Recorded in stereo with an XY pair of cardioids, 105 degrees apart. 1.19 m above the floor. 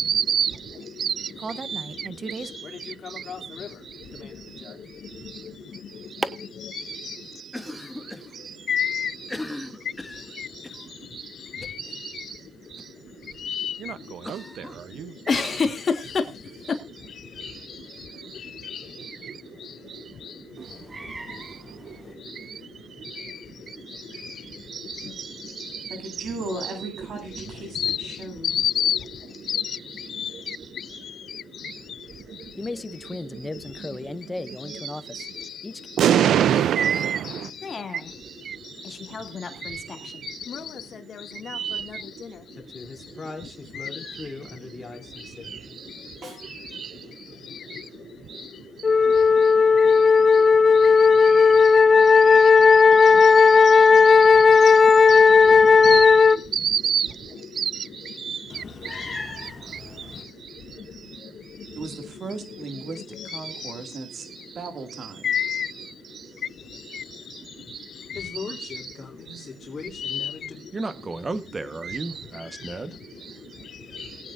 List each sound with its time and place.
1.3 s a woman speaking: 35° right, 1.0 m
2.6 s a man speaking: 40° left, 3 m
6.2 s chopping: 15° right, 0.7 m
7.5 s a cough: 5° left, 1.9 m
13.8 s a man speaking: 65° right, 0.9 m
15.3 s a giggle: 35° left, 1.7 m
20.6 s a cat meowing: 30° right, 3.5 m
25.9 s a woman speaking: 60° right, 9 m
32.6 s a man speaking: 15° left, 0.7 m
36.0 s an explosion: 65° right, 0.5 m
37.6 s a woman speaking: 30° left, 2.5 m
40.5 s a woman speaking: 45° left, 2.5 m
42.5 s a man speaking: 20° left, 3.5 m
46.2 s a snare drum: 50° right, 8 m
48.8 s a flute: 30° left, 0.8 m
58.5 s a cat meowing: 20° left, 3.5 m
61.8 s a woman speaking: 45° right, 2.5 m
68.2 s a man speaking: 35° left, 3 m
70.7 s a man speaking: 30° right, 1.3 m